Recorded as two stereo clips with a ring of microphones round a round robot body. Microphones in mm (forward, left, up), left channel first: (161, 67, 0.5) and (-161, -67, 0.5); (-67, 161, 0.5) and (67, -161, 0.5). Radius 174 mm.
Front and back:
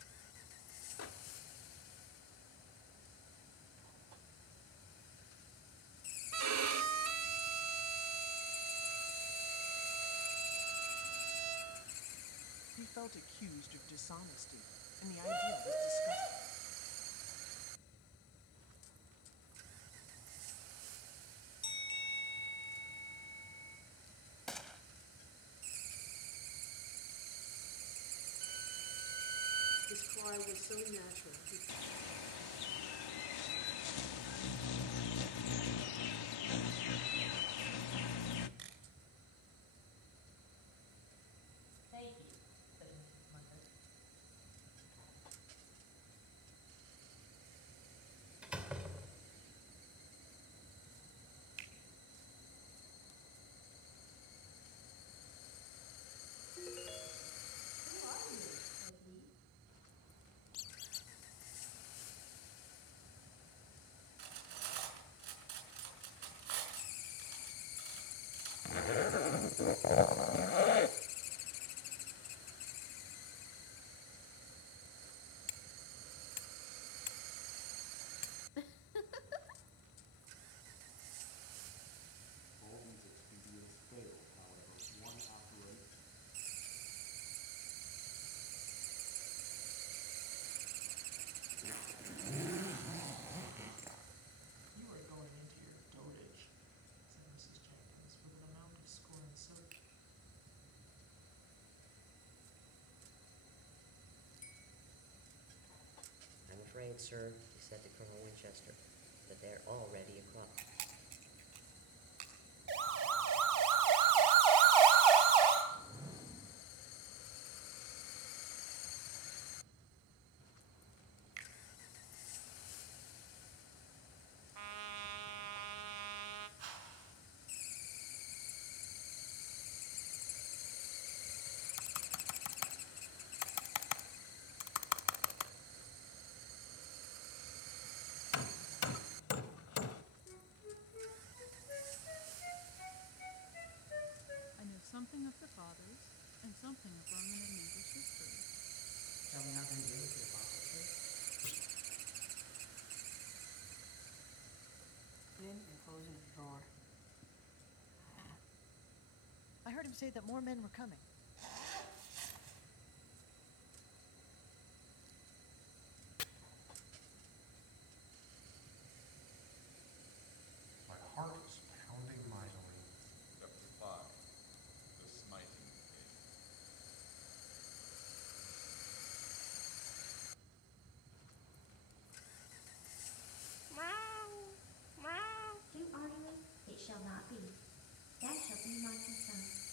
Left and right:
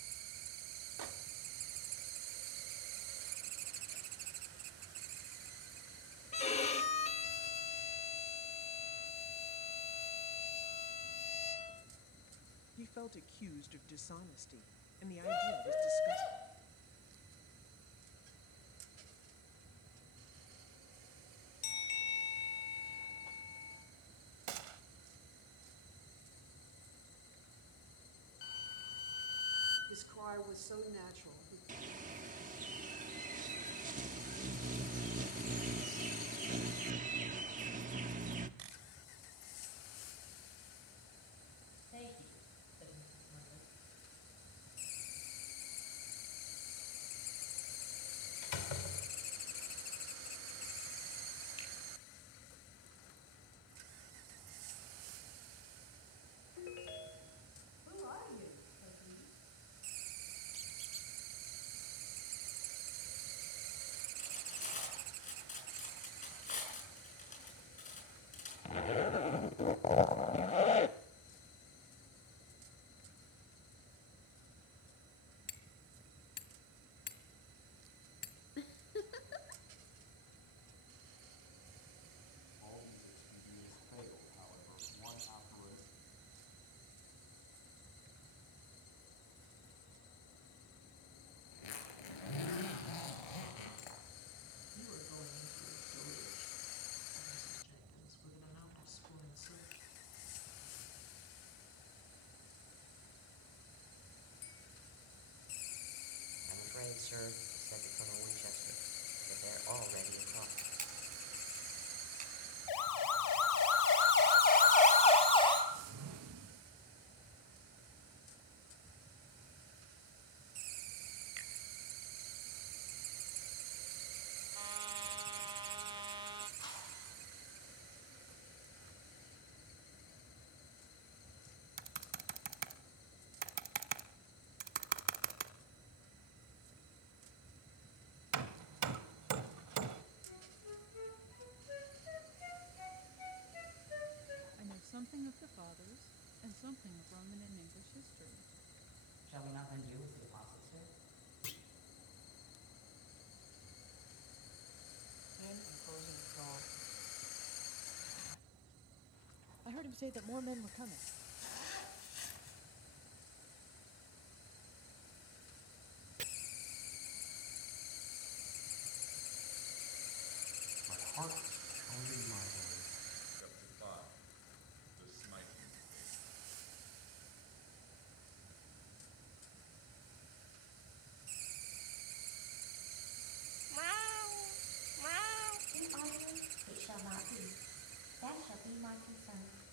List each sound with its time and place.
1.0 s a microwave: 30° right, 1.4 m
6.3 s a violin: straight behind, 1.4 m
12.8 s a woman speaking: 50° left, 0.7 m
15.2 s a scream: 115° left, 4.5 m
21.6 s a bell: 100° left, 6 m
24.5 s a gunshot: 65° right, 1.4 m
28.4 s a violin: 135° left, 3 m
29.9 s a woman speaking: 35° right, 2.5 m
31.7 s a bird: straight ahead, 1.3 m
38.6 s a camera shutter: 100° right, 3 m
41.9 s a woman speaking: 45° left, 6 m
48.4 s a door slam: 115° left, 2.5 m
51.6 s a finger snap: 170° right, 3.5 m
56.6 s a ringtone: 115° left, 1.8 m
57.9 s a woman speaking: 70° left, 5 m
60.5 s a squeak: 5° left, 1.0 m
64.2 s cutlery clinking: 175° right, 6 m
68.7 s a zipper: 55° left, 0.7 m
75.5 s hammering: 50° left, 2 m
78.6 s a giggle: 50° left, 1.3 m
82.6 s a man speaking: 95° left, 6 m
84.8 s a squeak: 85° right, 5 m
91.5 s a zipper: 120° left, 5 m
94.8 s a woman speaking: 165° left, 6.5 m
99.7 s a finger snap: 135° left, 6.5 m
104.4 s a bell: 90° left, 3.5 m
106.5 s a man speaking: 90° right, 3 m
110.6 s a camera shutter: 135° right, 7 m
112.7 s a siren: 140° left, 3.5 m; by 115.6 s 170° right, 5.5 m
115.7 s a whoosh: 80° right, 1.1 m
121.4 s a finger snap: 120° right, 4.5 m
124.5 s a trumpet: 140° right, 1.5 m
126.6 s a whoosh: 170° right, 9 m
131.8 s typing on a keyboard: 10° right, 1.1 m
138.3 s hammering: 25° right, 1.4 m
140.3 s a flute: 85° left, 5 m
144.6 s a woman speaking: 15° right, 0.6 m
149.3 s a man speaking: 30° right, 5.5 m
151.4 s a clunk: 75° left, 2 m
155.4 s a drawer: 105° left, 1.2 m
159.7 s a man speaking: 5° left, 0.7 m
161.4 s a zipper: 165° left, 4.5 m
166.2 s chopping: 5° right, 0.6 m
170.9 s a man speaking: 150° right, 7 m
173.4 s a man speaking: 10° right, 4.5 m
183.7 s a cat meowing: 60° right, 0.8 m
185.7 s a woman speaking: 40° right, 6.5 m